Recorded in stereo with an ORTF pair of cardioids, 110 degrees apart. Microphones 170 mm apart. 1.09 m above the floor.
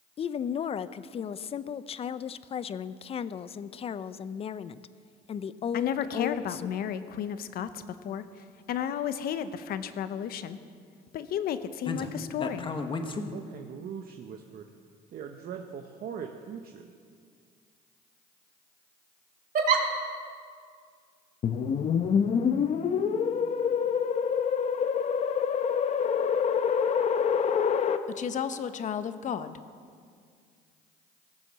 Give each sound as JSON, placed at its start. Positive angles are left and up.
{"t": 0.2, "sound": "a woman speaking", "azimuth_deg": 35, "distance_m": 0.5}
{"t": 5.7, "sound": "a woman speaking", "azimuth_deg": 65, "distance_m": 0.8}
{"t": 11.8, "sound": "a man speaking", "azimuth_deg": 30, "distance_m": 1.4}
{"t": 13.3, "sound": "a man speaking", "azimuth_deg": -60, "distance_m": 0.8}
{"t": 19.6, "sound": "a giggle", "azimuth_deg": -60, "distance_m": 1.8}
{"t": 21.4, "sound": "a whoosh", "azimuth_deg": 40, "distance_m": 0.7}
{"t": 28.1, "sound": "a woman speaking", "azimuth_deg": 45, "distance_m": 0.8}